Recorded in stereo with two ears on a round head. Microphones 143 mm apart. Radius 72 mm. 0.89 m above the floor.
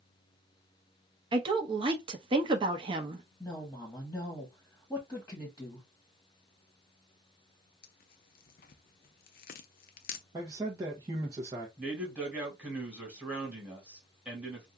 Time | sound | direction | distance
1.3 | a woman speaking | 30° right (ahead or behind) | 0.8 m
3.4 | a woman speaking | 10° left (ahead or behind) | 1.4 m
7.8 | tearing paper | 55° left (ahead or behind) | 0.5 m
10.3 | a man speaking | 20° right (ahead or behind) | 0.8 m
11.8 | a man speaking | 10° right (ahead or behind) | 1.6 m